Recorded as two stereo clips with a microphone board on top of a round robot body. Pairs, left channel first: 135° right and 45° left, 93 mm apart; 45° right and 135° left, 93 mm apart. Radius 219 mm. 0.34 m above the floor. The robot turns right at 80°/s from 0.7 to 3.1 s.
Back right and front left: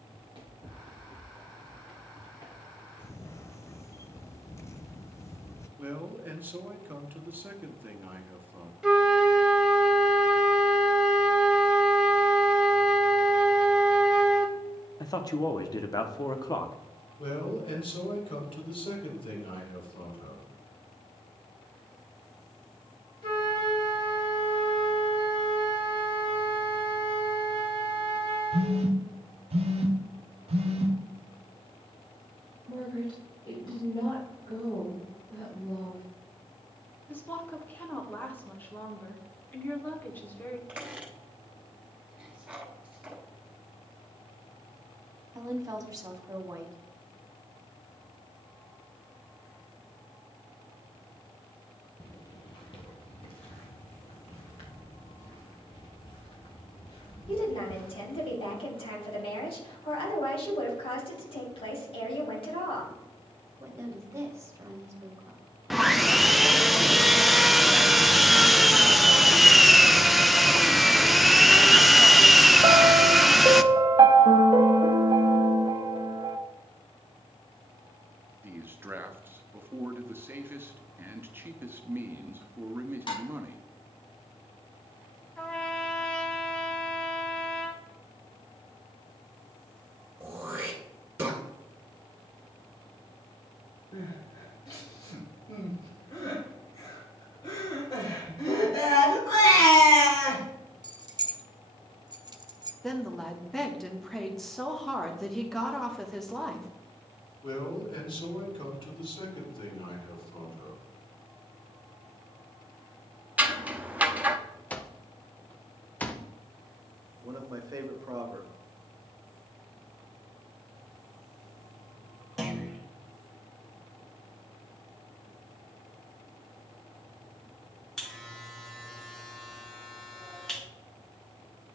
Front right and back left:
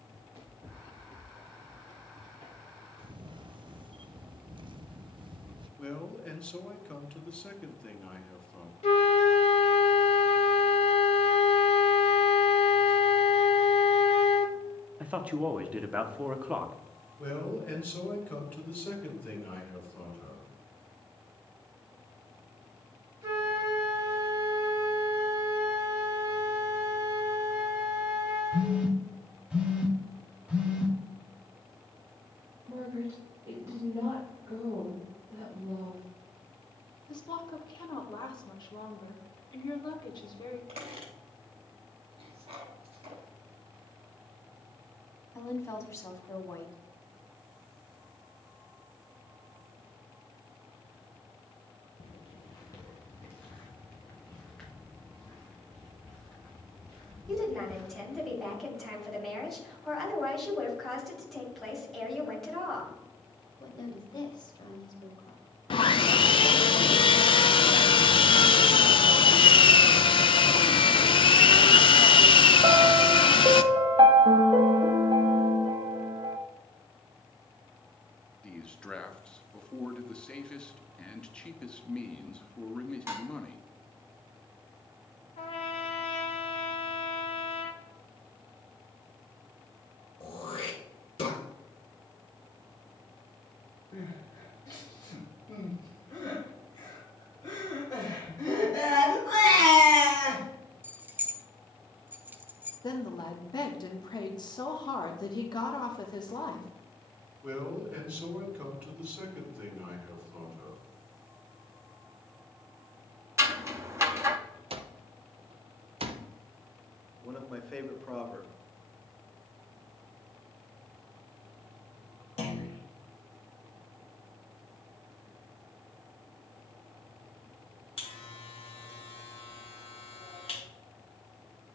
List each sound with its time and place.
0.1 s running footsteps: 80° left, 2.0 m; by 3.7 s 145° right, 3 m
3.0 s a camera shutter: 155° left, 0.5 m; by 5.7 s 165° left, 0.5 m
5.8 s a man speaking: 15° left, 1.2 m
8.8 s a flute: 40° right, 0.5 m
15.0 s a man speaking: 155° right, 1.0 m
17.2 s a man speaking: 115° right, 2 m
23.2 s a flute: 170° right, 2 m
28.5 s a phone buzzing: 55° left, 0.6 m
32.7 s a woman speaking: 165° right, 3 m
37.1 s a woman speaking: 70° right, 1.8 m
40.7 s a squeak: 120° left, 1.1 m
45.4 s a woman speaking: straight ahead, 1.8 m
52.0 s footsteps: 60° right, 0.6 m; by 58.3 s 130° right, 6.5 m
57.3 s a woman speaking: 135° right, 3 m
63.6 s a woman speaking: 10° right, 1.9 m
65.7 s sawing: 45° right, 0.5 m
72.6 s a piano: 95° left, 0.6 m
78.4 s a man speaking: 20° left, 1.0 m
83.1 s dishes clattering: 165° right, 1.4 m
85.4 s a trumpet: 55° right, 0.5 m
90.2 s throat clearing: 20° right, 1.7 m
93.9 s crying: 95° right, 3.5 m
100.8 s keys jangling: 70° left, 0.9 m
102.8 s a woman speaking: 50° right, 1.3 m
107.4 s a man speaking: 150° right, 3.5 m
113.4 s scissors: 105° left, 1.1 m
114.7 s an alarm clock: 150° left, 0.6 m
117.2 s a man speaking: 35° left, 1.3 m
122.4 s a clunk: 45° right, 1.4 m
128.0 s a buzzer: 50° right, 1.5 m